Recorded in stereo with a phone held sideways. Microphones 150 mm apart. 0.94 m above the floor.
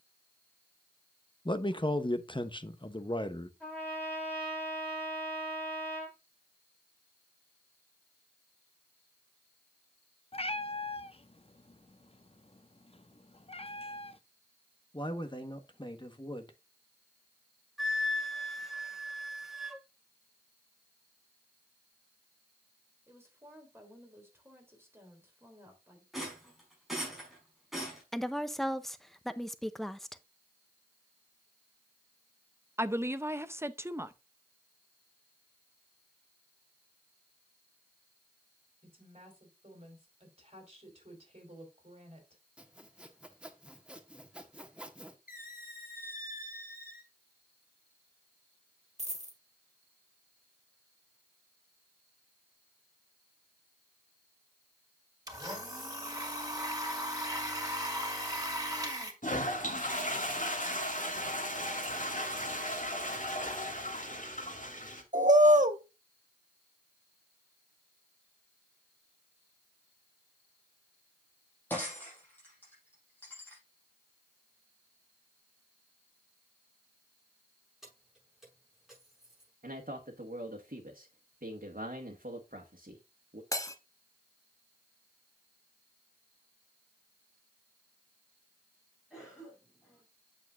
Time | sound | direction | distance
1.4 | a man speaking | 35° left (ahead or behind) | 0.8 m
3.6 | a trumpet | 5° left (ahead or behind) | 7 m
10.3 | a cat meowing | 40° left (ahead or behind) | 0.6 m
14.9 | a man speaking | 30° left (ahead or behind) | 1.3 m
17.8 | a flute | centre (ahead or behind) | 0.9 m
23.1 | a woman speaking | 15° right (ahead or behind) | 3.5 m
26.1 | a rattle | centre (ahead or behind) | 4.5 m
28.1 | a woman speaking | centre (ahead or behind) | 0.6 m
32.8 | a woman speaking | 15° right (ahead or behind) | 0.6 m
38.8 | a woman speaking | 45° right (ahead or behind) | 4.5 m
42.6 | sawing | 5° right (ahead or behind) | 1.3 m
45.3 | a squeak | 80° left | 2 m
49.0 | a dropped coin | 50° right (ahead or behind) | 1.2 m
55.3 | a blender | 25° right (ahead or behind) | 2 m
59.2 | a toilet flushing | 60° left (ahead or behind) | 2 m
65.1 | a bird | 55° right (ahead or behind) | 0.9 m
71.7 | breaking glass | 15° left (ahead or behind) | 5.5 m
77.8 | keys jangling | centre (ahead or behind) | 6.5 m
79.6 | a man speaking | 70° right (ahead or behind) | 1.4 m
83.5 | breaking glass | 25° left (ahead or behind) | 1.1 m
89.1 | a cough | centre (ahead or behind) | 6.5 m